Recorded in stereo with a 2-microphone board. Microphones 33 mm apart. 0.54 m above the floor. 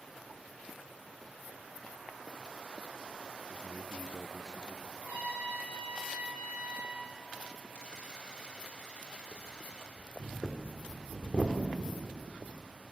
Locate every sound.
3.5 s a man speaking: 50° right (ahead or behind), 0.9 m; by 4.9 s 30° left (ahead or behind), 1.2 m
5.0 s a trumpet: 65° right (ahead or behind), 3.5 m
7.8 s a camera shutter: 25° left (ahead or behind), 4.5 m
9.3 s breathing: 30° right (ahead or behind), 1.2 m